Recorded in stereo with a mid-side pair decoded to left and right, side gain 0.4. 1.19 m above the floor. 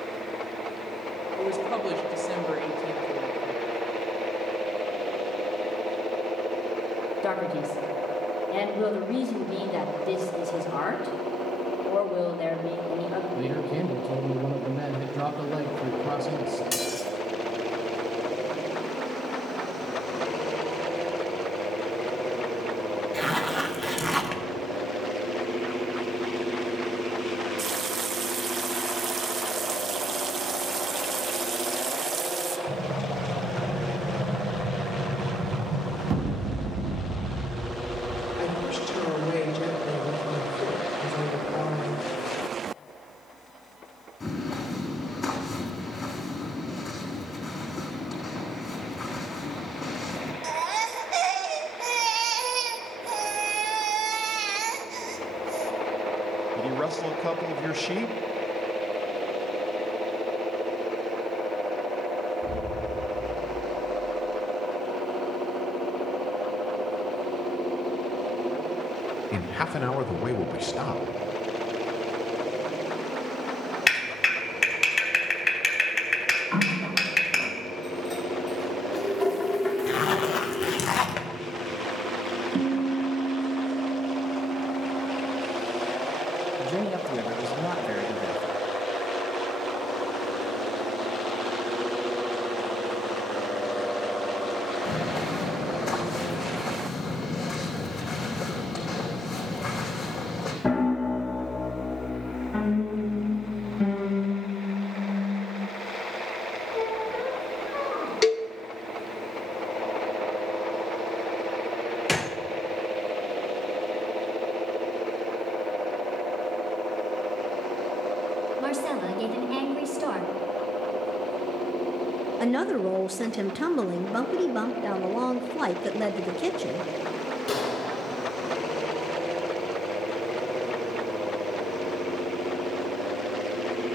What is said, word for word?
It was published December eighteenth forty-three. Doctor Giese, and will the reason be that this is his art? Or will there be any other? Leader Campbell told me one of the men had dropped a leg through crossing the sea. A couple of your sheep? In half an hour, the way will be stopped. Marcella gave an angry start. Another roll sent him tumbling bumpity-bump down the long flight that led to the kitchen.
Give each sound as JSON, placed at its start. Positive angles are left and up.
{"t": 1.4, "sound": "a woman speaking", "azimuth_deg": -15, "distance_m": 1.8}
{"t": 7.2, "sound": "a man speaking", "azimuth_deg": 65, "distance_m": 1.9}
{"t": 13.3, "sound": "a man speaking", "azimuth_deg": -20, "distance_m": 1.2}
{"t": 16.7, "sound": "dishes clattering", "azimuth_deg": 30, "distance_m": 2.0}
{"t": 23.1, "sound": "a zipper", "azimuth_deg": -5, "distance_m": 1.6}
{"t": 27.6, "sound": "a running tap", "azimuth_deg": -60, "distance_m": 0.8}
{"t": 32.7, "sound": "an explosion", "azimuth_deg": -60, "distance_m": 2.5}
{"t": 38.4, "sound": "a woman speaking", "azimuth_deg": 45, "distance_m": 3.5}
{"t": 44.2, "sound": "footsteps", "azimuth_deg": 35, "distance_m": 4.0}
{"t": 50.4, "sound": "a baby crying", "azimuth_deg": -70, "distance_m": 0.9}
{"t": 56.6, "sound": "a man speaking", "azimuth_deg": 10, "distance_m": 0.8}
{"t": 62.4, "sound": "an explosion", "azimuth_deg": 60, "distance_m": 3.5}
{"t": 69.3, "sound": "a man speaking", "azimuth_deg": 40, "distance_m": 1.1}
{"t": 73.9, "sound": "a clap", "azimuth_deg": 25, "distance_m": 2.5}
{"t": 76.5, "sound": "a running tap", "azimuth_deg": 20, "distance_m": 2.0}
{"t": 79.9, "sound": "a zipper", "azimuth_deg": 65, "distance_m": 1.0}
{"t": 82.5, "sound": "a guitar", "azimuth_deg": -50, "distance_m": 1.8}
{"t": 86.6, "sound": "a man speaking", "azimuth_deg": 5, "distance_m": 1.3}
{"t": 94.8, "sound": "footsteps", "azimuth_deg": 55, "distance_m": 4.0}
{"t": 100.6, "sound": "a piano", "azimuth_deg": 25, "distance_m": 0.8}
{"t": 106.7, "sound": "a squeak", "azimuth_deg": 45, "distance_m": 3.5}
{"t": 108.2, "sound": "a cowbell", "azimuth_deg": 40, "distance_m": 0.8}
{"t": 112.1, "sound": "a gunshot", "azimuth_deg": 15, "distance_m": 0.8}
{"t": 118.6, "sound": "a woman speaking", "azimuth_deg": -30, "distance_m": 1.8}
{"t": 122.4, "sound": "a woman speaking", "azimuth_deg": -5, "distance_m": 0.8}
{"t": 127.5, "sound": "a clap", "azimuth_deg": 40, "distance_m": 4.0}